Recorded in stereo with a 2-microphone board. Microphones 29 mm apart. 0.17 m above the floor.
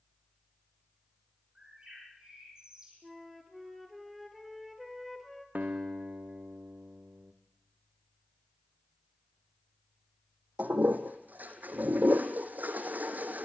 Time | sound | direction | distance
1.6 | a bird | 25° right (ahead or behind) | 8.5 m
3.0 | a flute | 5° right (ahead or behind) | 2.5 m
5.5 | a guitar | 55° right (ahead or behind) | 3 m
10.6 | a toilet flushing | 75° right (ahead or behind) | 1.9 m